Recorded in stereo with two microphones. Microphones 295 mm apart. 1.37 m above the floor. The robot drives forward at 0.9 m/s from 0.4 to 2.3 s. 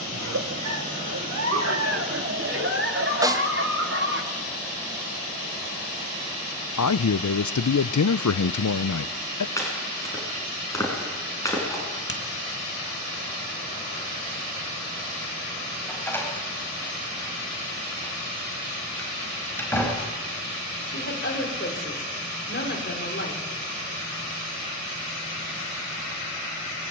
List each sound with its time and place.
0.1 s a giggle: 65° right (ahead or behind), 1.5 m; by 4.2 s 45° right (ahead or behind), 2.0 m
3.2 s a snare drum: 10° right (ahead or behind), 0.7 m
6.8 s a man speaking: 75° left (ahead or behind), 0.5 m
9.6 s chopping: 10° left (ahead or behind), 7.5 m
12.1 s a finger snap: 40° left (ahead or behind), 2.5 m
15.9 s a door slam: 5° left (ahead or behind), 5.5 m
20.9 s a woman speaking: 40° left (ahead or behind), 5.5 m